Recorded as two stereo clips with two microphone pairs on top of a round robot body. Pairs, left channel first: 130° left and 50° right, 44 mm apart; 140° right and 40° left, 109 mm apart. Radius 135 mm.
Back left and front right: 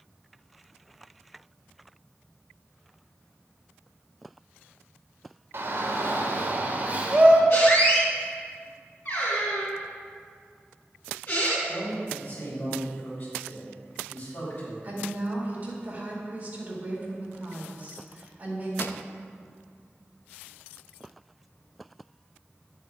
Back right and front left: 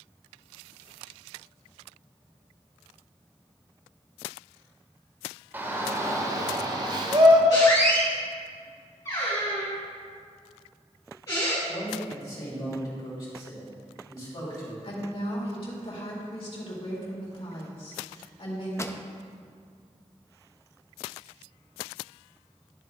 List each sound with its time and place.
5.5 s a shout: 25° right, 1.7 m; by 7.4 s 10° left, 1.7 m
7.5 s a squeak: 165° left, 3 m
11.7 s a man speaking: 170° left, 3 m
14.8 s a woman speaking: 100° right, 2 m
18.8 s a pop: 160° left, 0.6 m